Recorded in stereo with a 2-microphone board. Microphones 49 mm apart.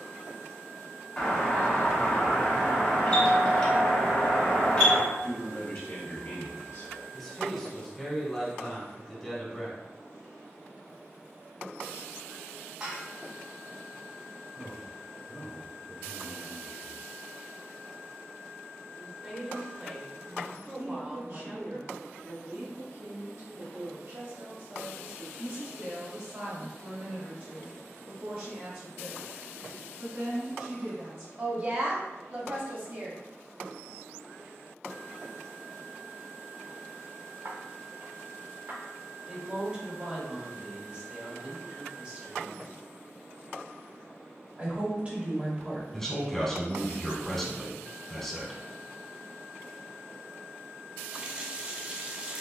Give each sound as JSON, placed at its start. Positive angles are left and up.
{"t": 1.2, "sound": "a doorbell", "side_deg": 25, "distance_m": 1.5}
{"t": 5.1, "sound": "a man speaking", "side_deg": 55, "distance_m": 1.8}
{"t": 7.1, "sound": "a man speaking", "side_deg": 10, "distance_m": 1.1}
{"t": 12.8, "sound": "dishes clattering", "side_deg": -15, "distance_m": 1.5}
{"t": 14.5, "sound": "a man speaking", "side_deg": -15, "distance_m": 1.4}
{"t": 19.0, "sound": "a woman speaking", "side_deg": -15, "distance_m": 0.9}
{"t": 20.8, "sound": "a woman speaking", "side_deg": -55, "distance_m": 2.0}
{"t": 25.4, "sound": "a woman speaking", "side_deg": -50, "distance_m": 1.5}
{"t": 31.4, "sound": "a woman speaking", "side_deg": -40, "distance_m": 1.7}
{"t": 37.5, "sound": "footsteps", "side_deg": -65, "distance_m": 1.2}
{"t": 39.3, "sound": "a woman speaking", "side_deg": -20, "distance_m": 1.4}
{"t": 44.6, "sound": "a woman speaking", "side_deg": -25, "distance_m": 1.3}
{"t": 45.9, "sound": "a man speaking", "side_deg": 10, "distance_m": 1.1}
{"t": 51.1, "sound": "a running tap", "side_deg": -20, "distance_m": 0.6}